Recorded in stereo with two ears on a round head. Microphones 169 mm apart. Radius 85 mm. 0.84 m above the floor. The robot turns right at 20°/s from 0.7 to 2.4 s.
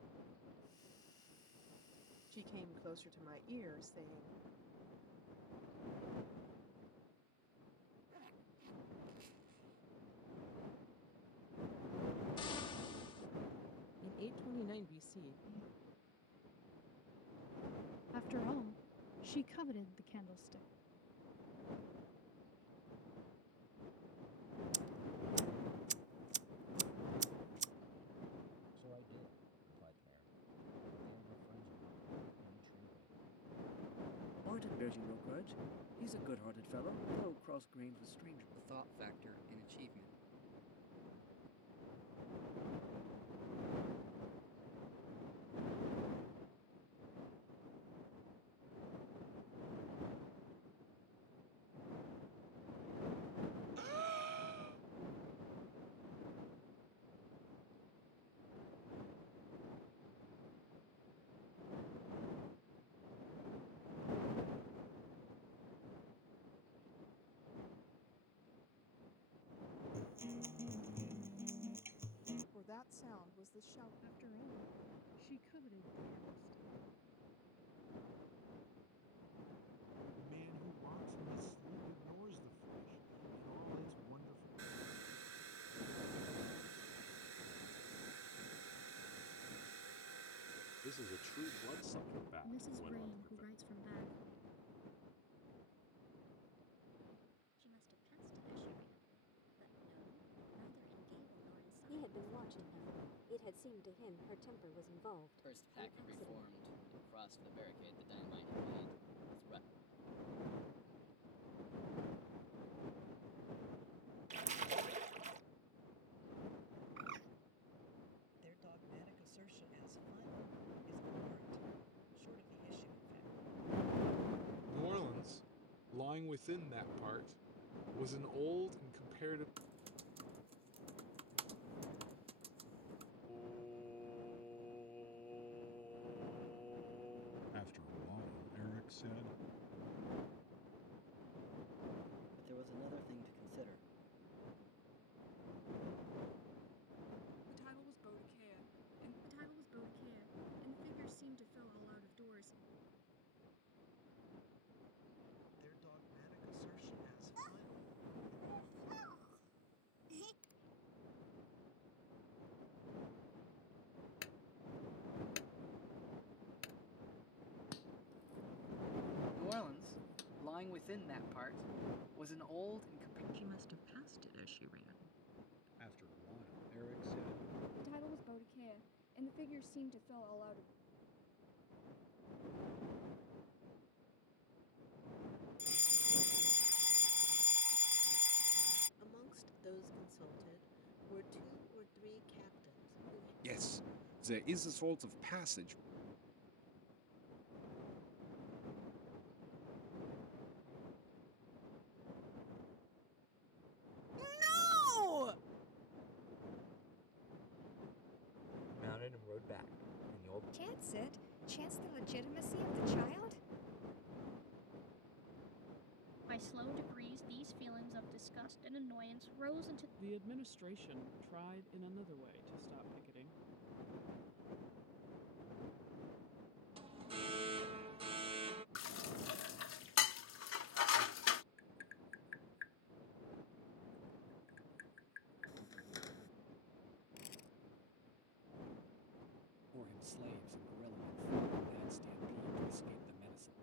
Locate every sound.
2.3 s a woman speaking: 20° right (ahead or behind)
8.1 s a zipper: 45° right (ahead or behind)
12.4 s an explosion: 25° left (ahead or behind)
14.0 s a woman speaking: 20° left (ahead or behind)
15.4 s a whoosh: 45° left (ahead or behind)
18.1 s a woman speaking: 45° left (ahead or behind)
24.7 s ticking: 40° right (ahead or behind)
28.8 s a man speaking: 25° right (ahead or behind)
34.4 s a man speaking: 40° left (ahead or behind)
38.5 s a man speaking: 45° right (ahead or behind)
53.8 s a gasp: 55° right (ahead or behind)
69.9 s a guitar: 10° right (ahead or behind)
72.5 s a woman speaking: 15° left (ahead or behind)
74.0 s a woman speaking: 50° left (ahead or behind)
80.2 s a man speaking: 85° right
84.6 s a hair dryer: 75° right (ahead or behind)
90.8 s a man speaking: 35° left (ahead or behind)
92.4 s a woman speaking: 65° left (ahead or behind)
97.6 s a woman speaking: 70° right (ahead or behind)
101.9 s a woman speaking: 25° left (ahead or behind)
105.4 s a man speaking: 30° left (ahead or behind)
114.3 s a splash: 35° right (ahead or behind)
117.0 s a bird: 65° right (ahead or behind)
118.4 s a man speaking: 40° right (ahead or behind)
124.7 s a man speaking: 35° right (ahead or behind)
129.6 s typing on a keyboard: 30° right (ahead or behind)
133.3 s singing: 10° left (ahead or behind)
137.5 s a man speaking: 55° left (ahead or behind)
142.4 s a man speaking: 35° right (ahead or behind)
147.5 s a woman speaking: 75° left (ahead or behind)
149.2 s a woman speaking: 60° right (ahead or behind)
155.6 s a man speaking: 80° left
157.4 s a child speaking: 85° right
160.4 s a finger snap: 10° right (ahead or behind)
164.2 s a clunk: 70° left (ahead or behind)
167.7 s chopping: 80° left
169.3 s a man speaking: 5° left (ahead or behind)
173.3 s a woman speaking: 75° right (ahead or behind)
175.8 s a man speaking: 5° left (ahead or behind)
177.8 s a woman speaking: 40° left (ahead or behind)
185.6 s a fire alarm: 10° right (ahead or behind)
189.0 s a woman speaking: 45° left (ahead or behind)
193.4 s a man speaking: 45° right (ahead or behind)
204.2 s a shout: 20° right (ahead or behind)
208.7 s a man speaking: 15° left (ahead or behind)
210.5 s a woman speaking: 40° left (ahead or behind)
216.3 s a woman speaking: 60° right (ahead or behind)
220.0 s a woman speaking: 35° right (ahead or behind)
226.8 s an alarm: 30° right (ahead or behind)
228.8 s dishes clattering: 65° left (ahead or behind)
231.6 s tapping: 70° left (ahead or behind)
235.5 s a crack: 20° left (ahead or behind)
237.2 s a camera shutter: 50° left (ahead or behind)
239.7 s a man speaking: 35° right (ahead or behind)